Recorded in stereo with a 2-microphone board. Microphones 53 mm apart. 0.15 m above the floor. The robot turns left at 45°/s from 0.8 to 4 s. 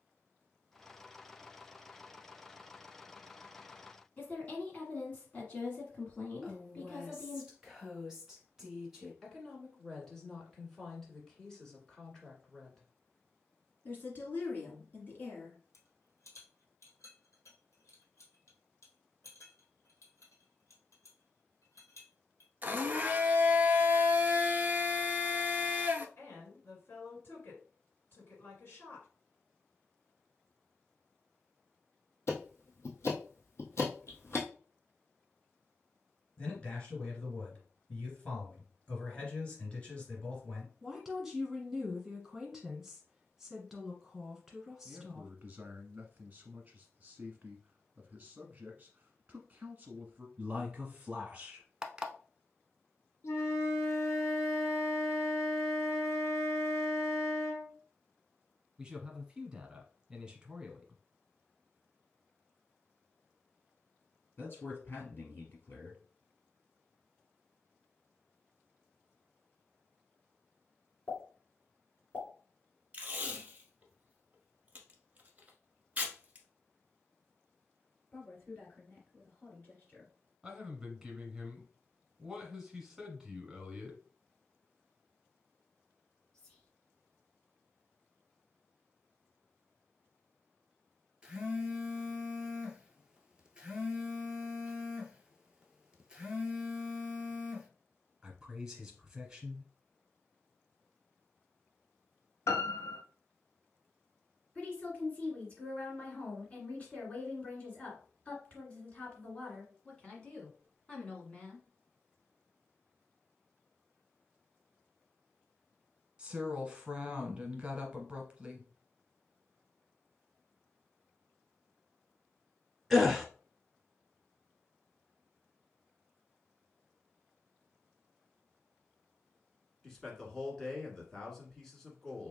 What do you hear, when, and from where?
4.2 s a woman speaking: 30° left (ahead or behind), 1.3 m
6.4 s a woman speaking: 10° right (ahead or behind), 1.4 m
9.2 s a woman speaking: 5° left (ahead or behind), 1.7 m
13.8 s a woman speaking: 35° left (ahead or behind), 1.8 m
15.7 s a rattle: 75° left (ahead or behind), 1.3 m
22.6 s a blender: 35° right (ahead or behind), 0.5 m
26.2 s a woman speaking: 45° left (ahead or behind), 1.8 m
32.3 s ticking: 60° left (ahead or behind), 1.3 m
36.4 s a man speaking: 20° left (ahead or behind), 2.5 m
40.8 s a woman speaking: 5° right (ahead or behind), 1.4 m
44.9 s a man speaking: 30° right (ahead or behind), 1.3 m
50.4 s a man speaking: 20° right (ahead or behind), 1.4 m
51.8 s an alarm clock: 15° right (ahead or behind), 0.5 m
53.2 s a flute: 65° left (ahead or behind), 1.2 m
58.8 s a man speaking: 15° right (ahead or behind), 1.2 m
64.4 s a man speaking: 45° left (ahead or behind), 2.5 m
71.1 s a pop: 40° left (ahead or behind), 2.5 m
72.9 s tape being pulled: 30° right (ahead or behind), 1.1 m
78.1 s a woman speaking: 35° left (ahead or behind), 2.5 m
80.4 s a man speaking: 10° right (ahead or behind), 1.1 m
86.3 s whispering: 10° left (ahead or behind), 1.7 m
91.2 s a phone buzzing: 20° right (ahead or behind), 0.7 m
98.2 s a man speaking: 10° right (ahead or behind), 1.2 m
102.5 s a piano: 65° left (ahead or behind), 0.7 m
104.5 s a woman speaking: 25° left (ahead or behind), 2.0 m
109.8 s a woman speaking: 20° left (ahead or behind), 1.4 m
116.2 s a woman speaking: 25° right (ahead or behind), 1.0 m
122.9 s a gasp: 5° right (ahead or behind), 0.7 m
129.8 s a man speaking: 10° left (ahead or behind), 1.4 m